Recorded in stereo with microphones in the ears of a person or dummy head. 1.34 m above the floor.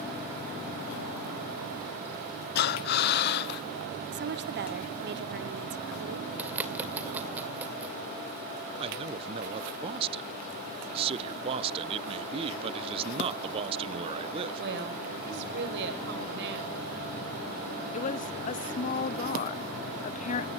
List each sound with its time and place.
2.5 s breathing: 55° left (ahead or behind), 1.0 m
4.1 s a woman speaking: 55° right (ahead or behind), 0.7 m
6.4 s a bird: 10° right (ahead or behind), 2 m
8.8 s a man speaking: 30° right (ahead or behind), 0.7 m
14.6 s a woman speaking: 65° right (ahead or behind), 7 m
17.9 s a woman speaking: 40° left (ahead or behind), 0.9 m